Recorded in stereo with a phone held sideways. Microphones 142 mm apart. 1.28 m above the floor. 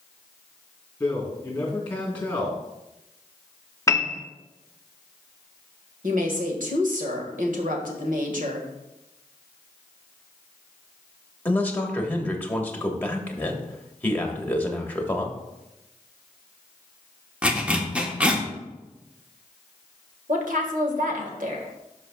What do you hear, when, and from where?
1.0 s a man speaking: 15° left (ahead or behind), 3.5 m
3.9 s a piano: 20° left (ahead or behind), 0.8 m
6.0 s a woman speaking: 70° right (ahead or behind), 1.5 m
11.4 s a man speaking: 10° left (ahead or behind), 1.3 m
17.4 s a zipper: 10° right (ahead or behind), 1.0 m
20.3 s a woman speaking: 70° right (ahead or behind), 1.5 m